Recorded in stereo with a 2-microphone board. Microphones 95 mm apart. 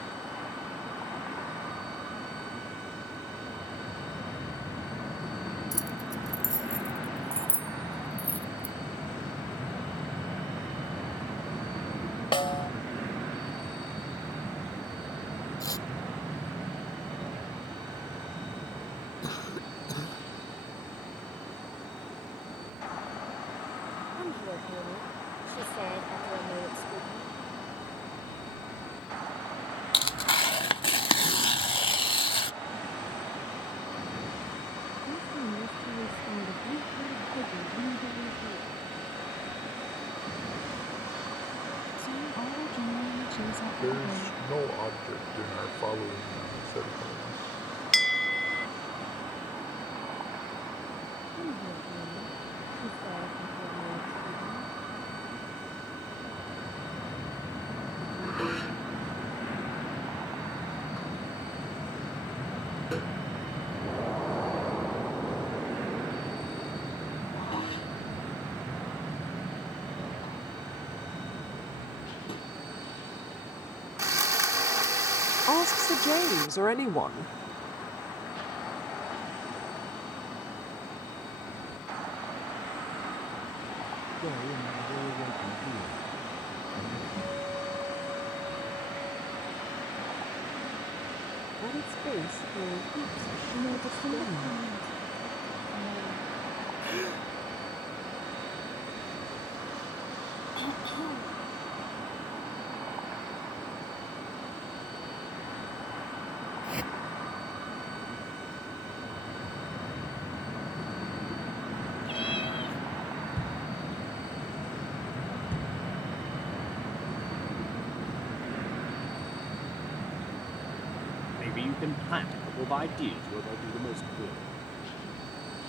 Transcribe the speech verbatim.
She said after a moment's scrutiny. This one was to respond to blue-coated figure immediately here. Seeing all the genuinely chase after the There is no object in our following them, said Holmes. Come here, Jimmy, she said after a moment's scrutiny. Ask Sir James or anyone. At its base, there are heaps of no distinction. Maybe you can plant a couple of ideas where they'll do the most good.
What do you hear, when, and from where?
5.7 s keys jangling: 40° left (ahead or behind); by 8.8 s 15° left (ahead or behind)
12.3 s a snare drum: 65° left (ahead or behind)
15.6 s tearing paper: 40° left (ahead or behind)
19.2 s a cough: 40° left (ahead or behind)
24.2 s a woman speaking: 20° right (ahead or behind)
29.9 s tearing paper: 65° left (ahead or behind)
35.0 s a woman speaking: 55° left (ahead or behind)
42.0 s a woman speaking: 75° left (ahead or behind)
43.8 s a man speaking: 25° left (ahead or behind)
47.9 s a bell: centre (ahead or behind)
51.4 s a woman speaking: 45° right (ahead or behind)
58.2 s dishes clattering: centre (ahead or behind)
63.8 s an explosion: 5° left (ahead or behind)
67.3 s dishes clattering: 80° left
74.0 s sawing: 35° right (ahead or behind)
75.5 s a woman speaking: 35° left (ahead or behind)
84.2 s a man speaking: 65° left (ahead or behind)
87.2 s a guitar: 30° right (ahead or behind)
91.6 s a woman speaking: 25° left (ahead or behind)
93.5 s a woman speaking: 45° right (ahead or behind)
96.8 s a gasp: 25° right (ahead or behind)
100.5 s throat clearing: 65° left (ahead or behind)
106.6 s a whoosh: 10° right (ahead or behind)
112.0 s a cat meowing: 70° left (ahead or behind)
113.4 s a thud: 20° left (ahead or behind)
121.4 s a man speaking: 5° left (ahead or behind)